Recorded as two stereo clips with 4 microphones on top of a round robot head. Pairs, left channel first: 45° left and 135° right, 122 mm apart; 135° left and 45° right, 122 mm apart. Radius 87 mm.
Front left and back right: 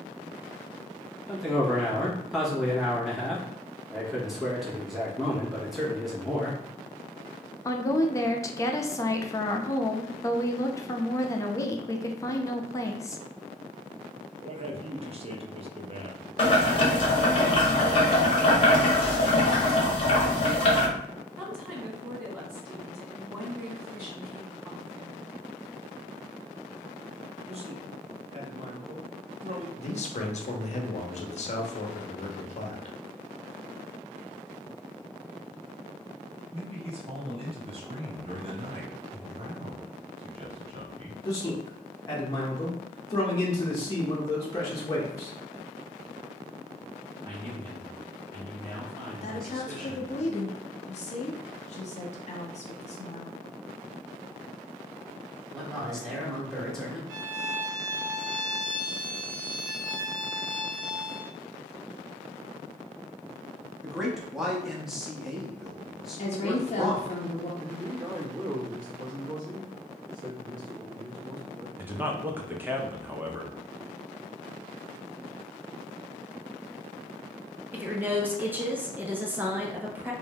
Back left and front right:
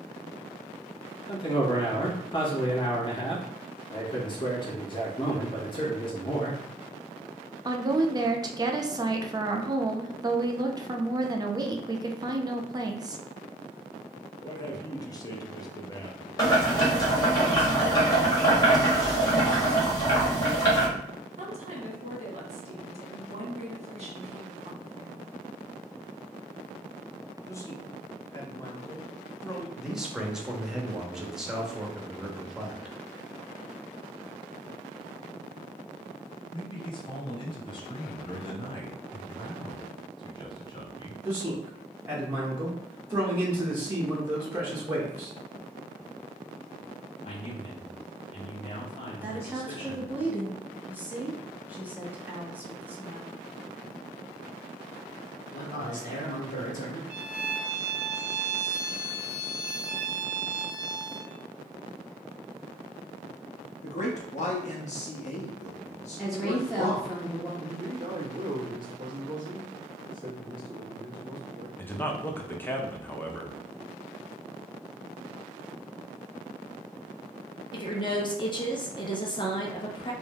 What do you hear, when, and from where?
1.3 s a man speaking: 135° left, 1.3 m
7.7 s a woman speaking: 5° right, 0.7 m
14.4 s a man speaking: 165° right, 0.8 m
16.4 s boiling: 80° left, 1.6 m
21.4 s a woman speaking: 65° right, 2 m
27.5 s a man speaking: 160° right, 1.0 m
29.8 s a man speaking: 40° left, 0.9 m
36.5 s a man speaking: 175° right, 1.4 m
41.2 s a man speaking: 10° left, 1.0 m
47.2 s a man speaking: 165° left, 1.0 m
49.2 s a woman speaking: 30° left, 1.1 m
55.5 s a man speaking: 130° left, 1.7 m
57.1 s a violin: 120° right, 1.2 m
63.8 s a man speaking: 135° left, 1.3 m
66.2 s a woman speaking: 45° left, 0.8 m
67.6 s a man speaking: 85° right, 1.4 m
71.8 s a man speaking: straight behind, 0.8 m
77.7 s a woman speaking: 155° left, 1.0 m